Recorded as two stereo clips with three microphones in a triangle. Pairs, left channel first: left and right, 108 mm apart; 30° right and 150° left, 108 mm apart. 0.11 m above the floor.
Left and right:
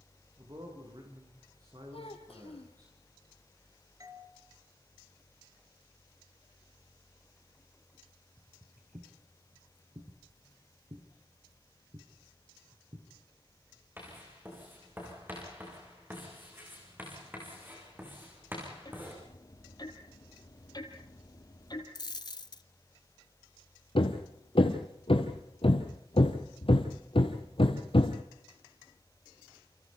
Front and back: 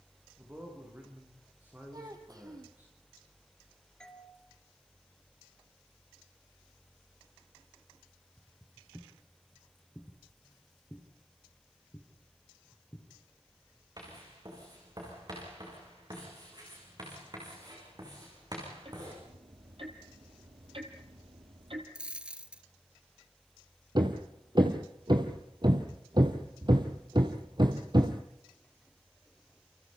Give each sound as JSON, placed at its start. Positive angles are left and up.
{"t": 0.4, "sound": "a man speaking", "azimuth_deg": -135, "distance_m": 9.5}
{"t": 1.9, "sound": "a child speaking", "azimuth_deg": 100, "distance_m": 3.5}
{"t": 4.0, "sound": "a doorbell", "azimuth_deg": -110, "distance_m": 2.5}
{"t": 8.4, "sound": "footsteps", "azimuth_deg": -130, "distance_m": 2.5}
{"t": 14.0, "sound": "writing", "azimuth_deg": -160, "distance_m": 8.5}
{"t": 18.9, "sound": "ticking", "azimuth_deg": 135, "distance_m": 2.5}
{"t": 21.9, "sound": "a dropped coin", "azimuth_deg": 75, "distance_m": 0.6}
{"t": 23.9, "sound": "hammering", "azimuth_deg": 110, "distance_m": 1.8}